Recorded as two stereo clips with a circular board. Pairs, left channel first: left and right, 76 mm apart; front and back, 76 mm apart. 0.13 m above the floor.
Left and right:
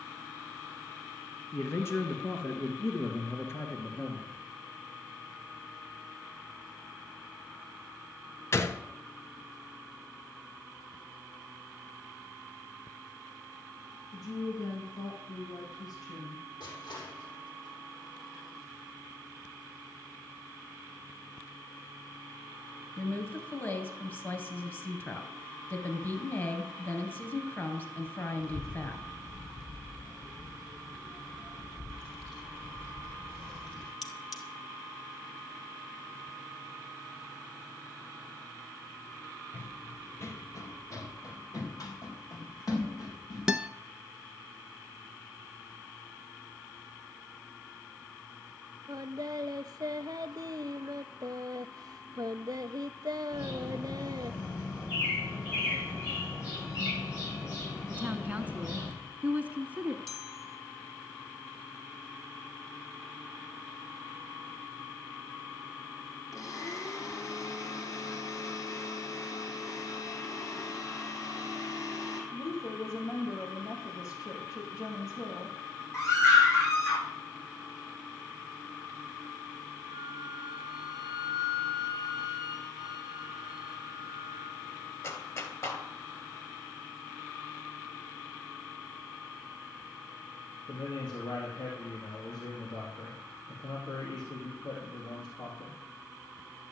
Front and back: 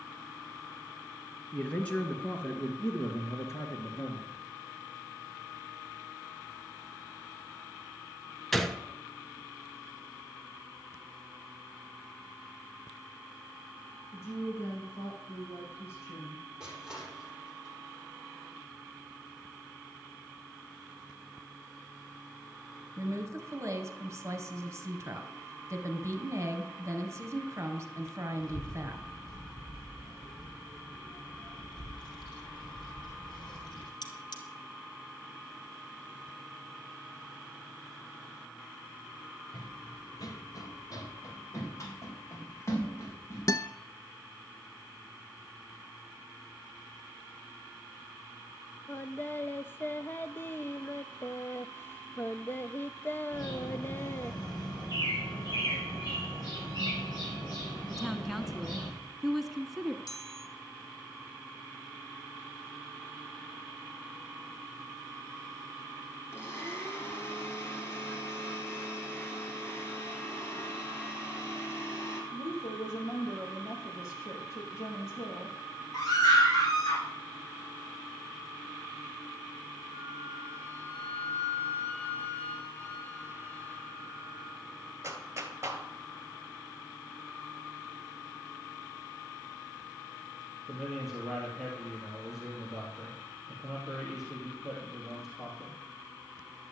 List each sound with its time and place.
1.5 s a man speaking: 70° left, 1.7 m; by 4.3 s 40° left, 3 m
8.5 s a gunshot: 85° left, 1.0 m
14.1 s a woman speaking: 55° left, 8 m
16.6 s crushing: 100° left, 6.5 m
23.0 s a woman speaking: 140° left, 2.0 m
28.4 s a child speaking: 5° left, 2.5 m
34.0 s cutlery clinking: 5° right, 2 m
39.5 s running footsteps: 30° left, 1.4 m; by 43.5 s 55° left, 5.5 m
43.5 s a guitar: 15° right, 0.6 m
48.9 s singing: 60° right, 0.6 m
53.3 s a bird: 40° left, 8.5 m
57.9 s a woman speaking: 90° right, 1.1 m
60.1 s a chime: 5° left, 2.5 m
66.3 s a blender: 55° left, 3 m
72.3 s a woman speaking: 55° left, 4.5 m
75.9 s a scream: 40° left, 9.5 m
79.9 s a flute: 70° left, 2.5 m
85.0 s a clap: 135° left, 2 m
90.7 s a man speaking: 90° left, 3.5 m